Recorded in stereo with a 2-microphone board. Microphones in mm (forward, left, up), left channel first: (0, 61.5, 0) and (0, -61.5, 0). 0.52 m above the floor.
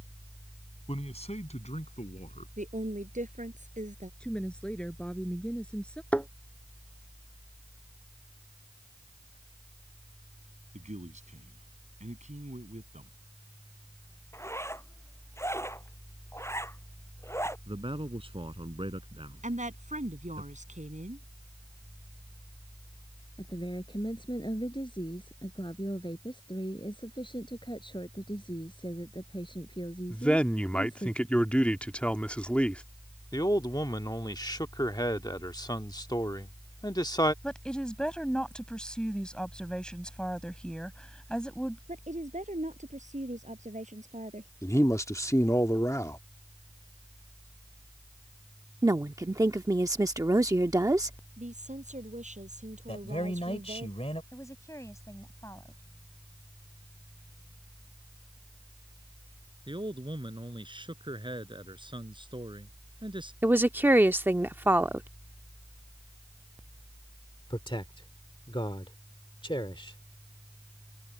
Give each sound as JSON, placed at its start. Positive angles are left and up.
{"t": 0.9, "sound": "a man speaking", "side_deg": 55}
{"t": 2.6, "sound": "a woman speaking", "side_deg": -85}
{"t": 4.2, "sound": "a woman speaking", "side_deg": 10}
{"t": 6.1, "sound": "a thud", "side_deg": 10}
{"t": 10.7, "sound": "a man speaking", "side_deg": -75}
{"t": 14.3, "sound": "a zipper", "side_deg": 20}
{"t": 17.7, "sound": "a man speaking", "side_deg": -45}
{"t": 19.4, "sound": "a woman speaking", "side_deg": -80}
{"t": 23.4, "sound": "a woman speaking", "side_deg": 40}
{"t": 30.1, "sound": "a man speaking", "side_deg": 10}
{"t": 33.3, "sound": "a man speaking", "side_deg": 35}
{"t": 37.4, "sound": "a woman speaking", "side_deg": 5}
{"t": 41.9, "sound": "a woman speaking", "side_deg": -75}
{"t": 44.6, "sound": "a man speaking", "side_deg": 25}
{"t": 48.8, "sound": "a woman speaking", "side_deg": -25}
{"t": 51.4, "sound": "a woman speaking", "side_deg": -75}
{"t": 52.9, "sound": "a man speaking", "side_deg": 55}
{"t": 54.3, "sound": "a woman speaking", "side_deg": 25}
{"t": 59.7, "sound": "a man speaking", "side_deg": -40}
{"t": 63.4, "sound": "a woman speaking", "side_deg": -15}
{"t": 67.5, "sound": "a man speaking", "side_deg": 40}